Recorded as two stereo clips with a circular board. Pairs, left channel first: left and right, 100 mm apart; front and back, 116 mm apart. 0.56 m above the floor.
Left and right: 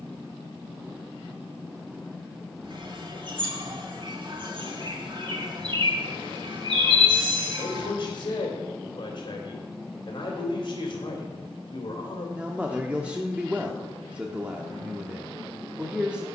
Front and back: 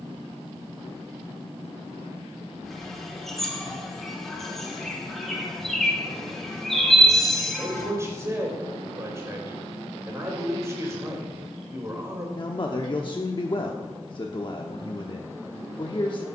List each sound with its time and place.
2.6 s a bird: 85° right, 1.4 m
7.6 s a man speaking: 115° left, 2.5 m
12.3 s a man speaking: 20° right, 0.8 m